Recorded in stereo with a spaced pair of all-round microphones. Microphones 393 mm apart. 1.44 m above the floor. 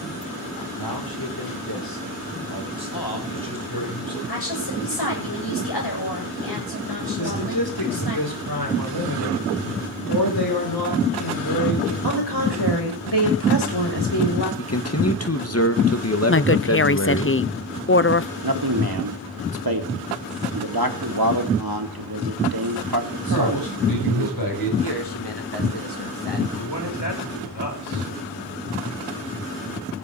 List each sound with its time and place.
0.8 s a man speaking: 60° left (ahead or behind), 5.5 m
2.7 s a man speaking: 65° left (ahead or behind), 6.5 m
4.3 s a woman speaking: 75° left (ahead or behind), 10 m
7.2 s a man speaking: 65° left (ahead or behind), 6.5 m
12.0 s a woman speaking: 85° left, 6.5 m
14.6 s a man speaking: 35° left (ahead or behind), 1.8 m
16.3 s a woman speaking: 30° left (ahead or behind), 0.6 m
18.4 s a man speaking: 65° right (ahead or behind), 2 m
23.3 s a man speaking: 75° left (ahead or behind), 7 m
24.8 s a man speaking: 85° left, 3.5 m
26.6 s a man speaking: 75° left (ahead or behind), 6 m